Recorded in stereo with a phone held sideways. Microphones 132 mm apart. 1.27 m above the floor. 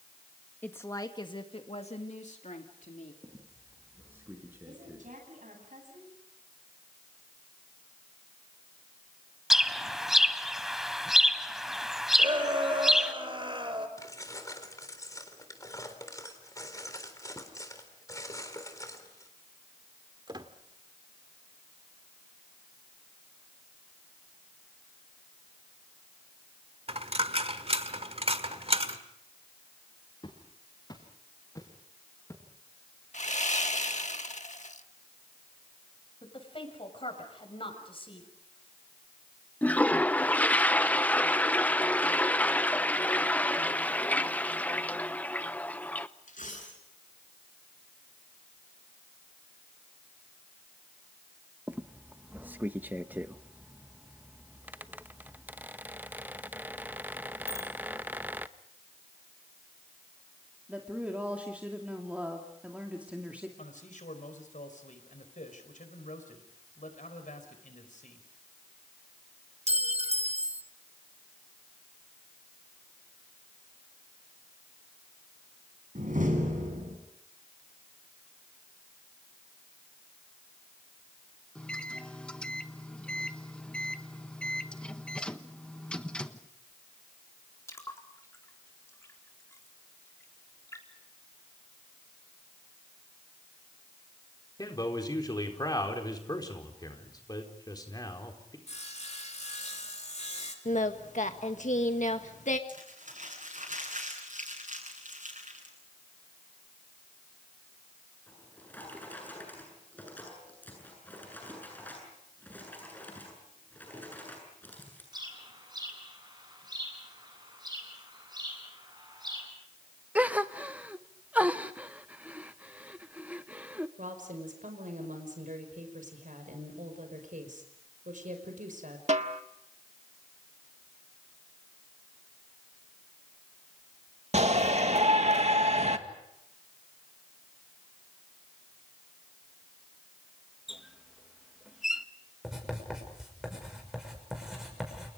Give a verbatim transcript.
It's like as if it was a new strength to me. Squeaky chair. Isn't Jackie our cousin? The faithful carpet had not deceived. Squeaky chair too. That through it all she should have known love and learned its tender secret. On the seashore Moses fell asleep, and the fish, which had been roasted, leapt out of the basket into the sea. Kenbo was usually proud of his personal appearance, but just now... Mocha and Chino, they... Robson was fumbling among some dirty papers he had in an old leather case, which he had produced out of.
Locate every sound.
0.6 s a woman speaking: 15° left (ahead or behind), 2.0 m; by 3.1 s 80° left, 3.5 m
3.2 s a squeak: 15° right (ahead or behind), 5 m
4.7 s a woman speaking: 80° right, 10 m
9.5 s a bird: centre (ahead or behind), 1.2 m
12.2 s a shout: 40° right (ahead or behind), 5 m
14.0 s keys jangling: 25° left (ahead or behind), 3.5 m
20.3 s a squeak: 35° right (ahead or behind), 1.8 m
26.9 s a dropped coin: 50° right (ahead or behind), 1.6 m
30.2 s footsteps: 35° left (ahead or behind), 6.5 m; by 32.4 s 20° left (ahead or behind), 7.5 m
33.1 s sawing: 65° left (ahead or behind), 1.3 m
36.2 s a woman speaking: 45° left (ahead or behind), 6 m
39.6 s a toilet flushing: 10° left (ahead or behind), 0.8 m
46.3 s a dropped coin: 85° left, 8.5 m
51.7 s a squeak: 15° right (ahead or behind), 0.9 m
57.5 s a bicycle bell: 25° left (ahead or behind), 3.5 m
60.7 s a woman speaking: 10° right (ahead or behind), 2.5 m
63.6 s a man speaking: 75° left (ahead or behind), 5 m
69.7 s a clink: 55° right (ahead or behind), 1.0 m
76.0 s a door slam: 85° right, 7.5 m
81.5 s a microwave: 5° left (ahead or behind), 1.2 m
87.7 s a splash: 20° left (ahead or behind), 4 m
94.6 s a man speaking: 30° left (ahead or behind), 4 m
98.7 s sawing: 60° left (ahead or behind), 3.5 m
100.7 s singing: 70° left (ahead or behind), 1.7 m
102.7 s crumpling: 75° right (ahead or behind), 10 m
108.3 s a drawer: 15° left (ahead or behind), 8.5 m
115.1 s a bird: 30° right (ahead or behind), 8.5 m
120.2 s a gasp: 10° right (ahead or behind), 1.0 m
124.0 s a woman speaking: 85° right, 5.5 m
129.1 s a snare drum: 60° right (ahead or behind), 1.4 m
134.3 s a shout: 55° right (ahead or behind), 2.0 m
140.7 s a squeak: 5° right (ahead or behind), 0.9 m
142.4 s writing: 5° right (ahead or behind), 6 m